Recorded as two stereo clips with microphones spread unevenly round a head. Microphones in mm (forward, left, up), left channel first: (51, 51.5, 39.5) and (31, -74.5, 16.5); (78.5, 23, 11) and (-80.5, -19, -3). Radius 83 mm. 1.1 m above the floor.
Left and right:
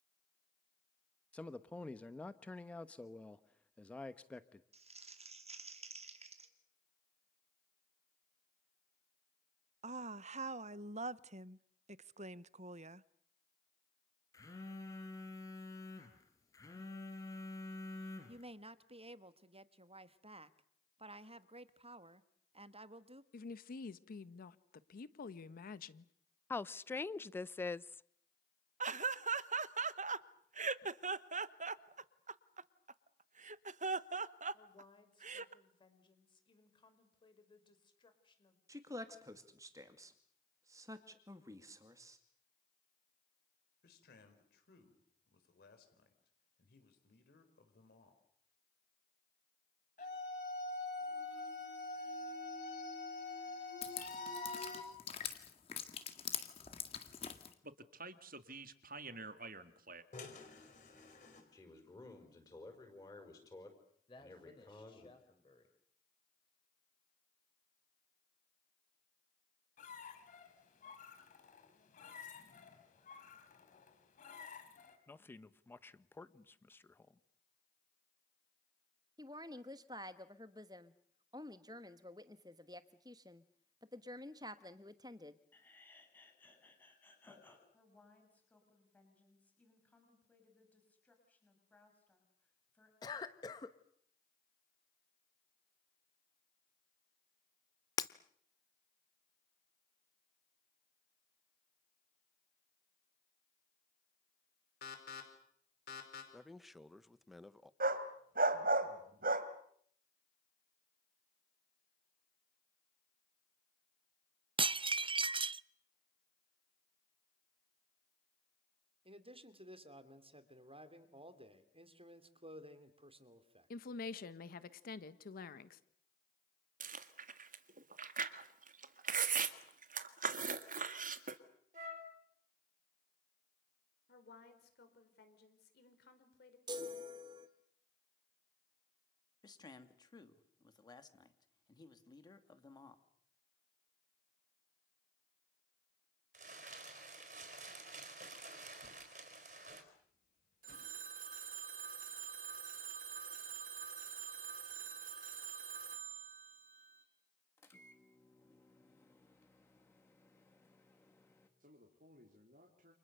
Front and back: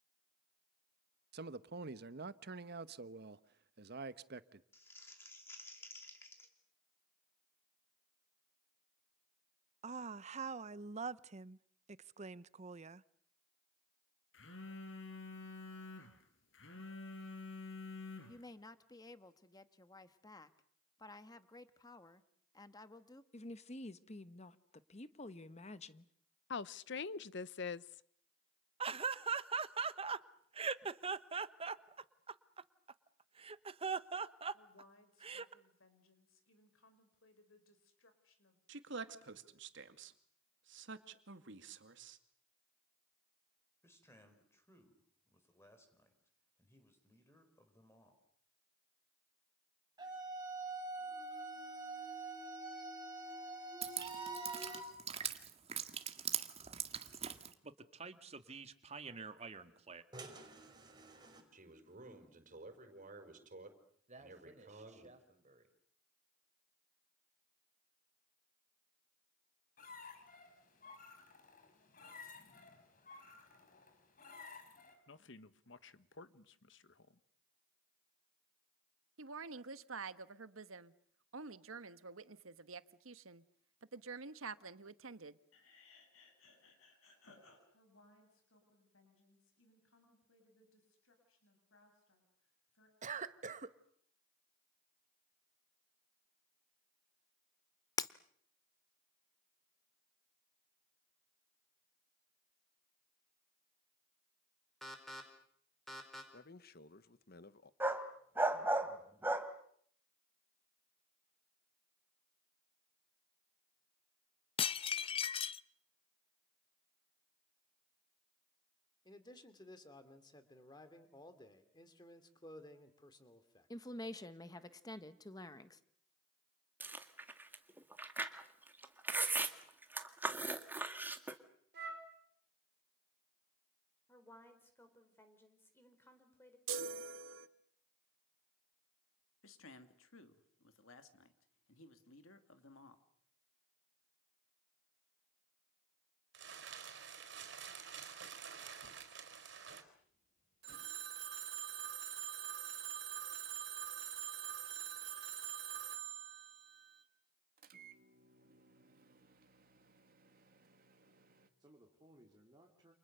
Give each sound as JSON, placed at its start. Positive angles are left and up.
{"t": 1.3, "sound": "a man speaking", "azimuth_deg": 165, "distance_m": 1.1}
{"t": 4.7, "sound": "crumpling", "azimuth_deg": -65, "distance_m": 3.0}
{"t": 9.8, "sound": "a woman speaking", "azimuth_deg": -120, "distance_m": 0.7}
{"t": 14.3, "sound": "a phone buzzing", "azimuth_deg": 20, "distance_m": 4.0}
{"t": 18.3, "sound": "a woman speaking", "azimuth_deg": -55, "distance_m": 1.4}
{"t": 23.3, "sound": "a woman speaking", "azimuth_deg": 70, "distance_m": 1.3}
{"t": 26.5, "sound": "a woman speaking", "azimuth_deg": 5, "distance_m": 0.8}
{"t": 28.8, "sound": "laughter", "azimuth_deg": -110, "distance_m": 1.1}
{"t": 34.5, "sound": "a woman speaking", "azimuth_deg": 30, "distance_m": 5.5}
{"t": 38.7, "sound": "a man speaking", "azimuth_deg": -165, "distance_m": 2.5}
{"t": 43.8, "sound": "a man speaking", "azimuth_deg": 90, "distance_m": 4.5}
{"t": 50.0, "sound": "a scream", "azimuth_deg": 125, "distance_m": 9.5}
{"t": 53.8, "sound": "dripping", "azimuth_deg": 140, "distance_m": 1.8}
{"t": 57.6, "sound": "a man speaking", "azimuth_deg": -110, "distance_m": 1.9}
{"t": 60.1, "sound": "a drill", "azimuth_deg": 125, "distance_m": 4.5}
{"t": 61.5, "sound": "a man speaking", "azimuth_deg": 150, "distance_m": 5.0}
{"t": 64.1, "sound": "a man speaking", "azimuth_deg": 145, "distance_m": 4.0}
{"t": 69.8, "sound": "a squeak", "azimuth_deg": 55, "distance_m": 4.5}
{"t": 75.1, "sound": "a man speaking", "azimuth_deg": 5, "distance_m": 1.5}
{"t": 79.2, "sound": "a woman speaking", "azimuth_deg": -165, "distance_m": 1.2}
{"t": 85.5, "sound": "laughter", "azimuth_deg": 5, "distance_m": 9.0}
{"t": 87.7, "sound": "a woman speaking", "azimuth_deg": 5, "distance_m": 6.5}
{"t": 93.0, "sound": "a cough", "azimuth_deg": 150, "distance_m": 1.4}
{"t": 98.0, "sound": "breaking glass", "azimuth_deg": 60, "distance_m": 0.8}
{"t": 104.8, "sound": "an alarm", "azimuth_deg": 105, "distance_m": 5.0}
{"t": 106.3, "sound": "a man speaking", "azimuth_deg": -15, "distance_m": 1.3}
{"t": 107.8, "sound": "a dog barking", "azimuth_deg": -85, "distance_m": 2.5}
{"t": 114.6, "sound": "dishes clattering", "azimuth_deg": -45, "distance_m": 0.6}
{"t": 119.0, "sound": "a man speaking", "azimuth_deg": -55, "distance_m": 3.0}
{"t": 123.7, "sound": "a woman speaking", "azimuth_deg": 85, "distance_m": 1.5}
{"t": 126.8, "sound": "chewing", "azimuth_deg": -85, "distance_m": 1.8}
{"t": 131.7, "sound": "a flute", "azimuth_deg": -135, "distance_m": 4.5}
{"t": 134.1, "sound": "a woman speaking", "azimuth_deg": 90, "distance_m": 4.5}
{"t": 136.7, "sound": "a chime", "azimuth_deg": -170, "distance_m": 1.3}
{"t": 139.4, "sound": "a man speaking", "azimuth_deg": 20, "distance_m": 2.5}
{"t": 146.3, "sound": "crumpling", "azimuth_deg": -140, "distance_m": 4.5}
{"t": 148.8, "sound": "a whoosh", "azimuth_deg": 60, "distance_m": 6.5}
{"t": 150.6, "sound": "a phone ringing", "azimuth_deg": -135, "distance_m": 2.5}
{"t": 157.6, "sound": "a microwave", "azimuth_deg": 160, "distance_m": 1.8}
{"t": 161.6, "sound": "a man speaking", "azimuth_deg": -100, "distance_m": 3.5}